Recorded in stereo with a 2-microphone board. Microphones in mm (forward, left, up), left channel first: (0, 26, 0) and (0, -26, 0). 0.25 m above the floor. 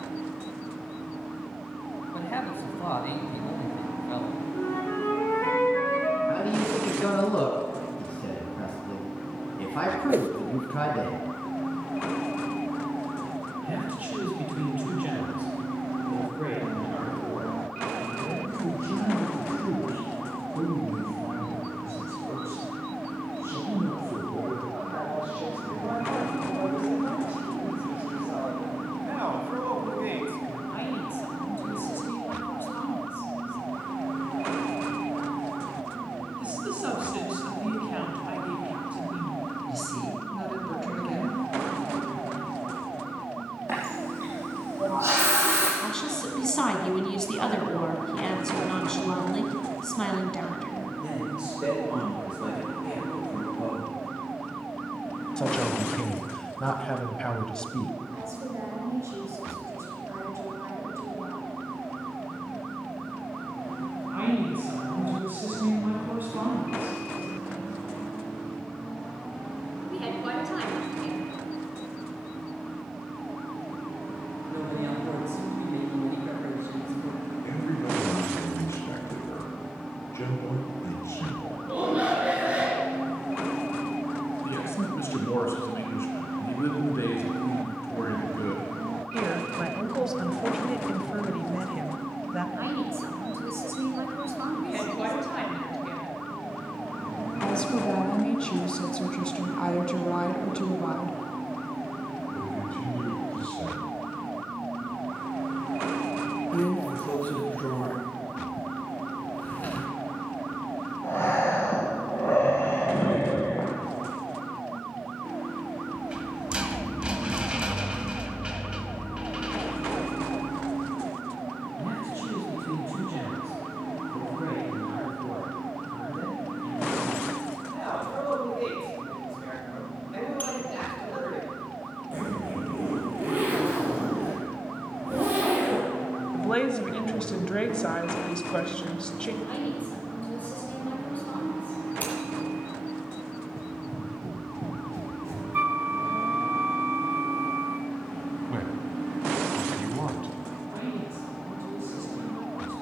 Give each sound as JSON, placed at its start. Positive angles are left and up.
{"t": 2.1, "sound": "a man speaking", "side_deg": 45, "distance_m": 1.5}
{"t": 4.5, "sound": "a flute", "side_deg": 50, "distance_m": 2.5}
{"t": 6.3, "sound": "a man speaking", "side_deg": 30, "distance_m": 2.0}
{"t": 10.1, "sound": "a whoosh", "side_deg": -40, "distance_m": 0.7}
{"t": 13.6, "sound": "a man speaking", "side_deg": -30, "distance_m": 5.0}
{"t": 18.5, "sound": "a man speaking", "side_deg": -55, "distance_m": 5.5}
{"t": 24.7, "sound": "a woman speaking", "side_deg": -25, "distance_m": 8.5}
{"t": 29.0, "sound": "a man speaking", "side_deg": -45, "distance_m": 1.8}
{"t": 30.7, "sound": "a woman speaking", "side_deg": 45, "distance_m": 2.5}
{"t": 36.4, "sound": "a woman speaking", "side_deg": -25, "distance_m": 3.0}
{"t": 39.6, "sound": "a woman speaking", "side_deg": 0, "distance_m": 3.0}
{"t": 43.7, "sound": "a running tap", "side_deg": -60, "distance_m": 5.5}
{"t": 45.8, "sound": "a woman speaking", "side_deg": 15, "distance_m": 2.0}
{"t": 51.0, "sound": "a man speaking", "side_deg": -20, "distance_m": 9.0}
{"t": 55.4, "sound": "a man speaking", "side_deg": 15, "distance_m": 1.4}
{"t": 58.1, "sound": "a woman speaking", "side_deg": -70, "distance_m": 4.5}
{"t": 64.1, "sound": "a woman speaking", "side_deg": -40, "distance_m": 2.5}
{"t": 69.9, "sound": "a woman speaking", "side_deg": -5, "distance_m": 3.5}
{"t": 74.5, "sound": "a man speaking", "side_deg": -60, "distance_m": 4.5}
{"t": 77.4, "sound": "a man speaking", "side_deg": 70, "distance_m": 3.0}
{"t": 81.7, "sound": "a shout", "side_deg": -25, "distance_m": 4.0}
{"t": 84.5, "sound": "a man speaking", "side_deg": 60, "distance_m": 2.5}
{"t": 89.1, "sound": "a woman speaking", "side_deg": -10, "distance_m": 1.0}
{"t": 92.5, "sound": "a woman speaking", "side_deg": -60, "distance_m": 2.5}
{"t": 94.6, "sound": "a woman speaking", "side_deg": 0, "distance_m": 4.5}
{"t": 97.4, "sound": "a woman speaking", "side_deg": 20, "distance_m": 1.8}
{"t": 102.3, "sound": "a man speaking", "side_deg": 25, "distance_m": 8.0}
{"t": 106.5, "sound": "a drawer", "side_deg": 35, "distance_m": 1.6}
{"t": 111.0, "sound": "breathing", "side_deg": 45, "distance_m": 4.0}
{"t": 116.0, "sound": "a rattle", "side_deg": -20, "distance_m": 1.4}
{"t": 121.8, "sound": "a man speaking", "side_deg": -55, "distance_m": 3.0}
{"t": 127.7, "sound": "a man speaking", "side_deg": 5, "distance_m": 7.5}
{"t": 130.4, "sound": "dishes clattering", "side_deg": 35, "distance_m": 2.5}
{"t": 132.1, "sound": "a zipper", "side_deg": -40, "distance_m": 7.0}
{"t": 136.3, "sound": "a woman speaking", "side_deg": 20, "distance_m": 1.2}
{"t": 139.4, "sound": "a woman speaking", "side_deg": 30, "distance_m": 6.0}
{"t": 142.0, "sound": "scissors", "side_deg": 35, "distance_m": 2.5}
{"t": 143.6, "sound": "running footsteps", "side_deg": -80, "distance_m": 4.0}
{"t": 145.5, "sound": "a flute", "side_deg": -45, "distance_m": 0.7}
{"t": 148.5, "sound": "a man speaking", "side_deg": -30, "distance_m": 1.4}
{"t": 150.7, "sound": "a woman speaking", "side_deg": -70, "distance_m": 4.5}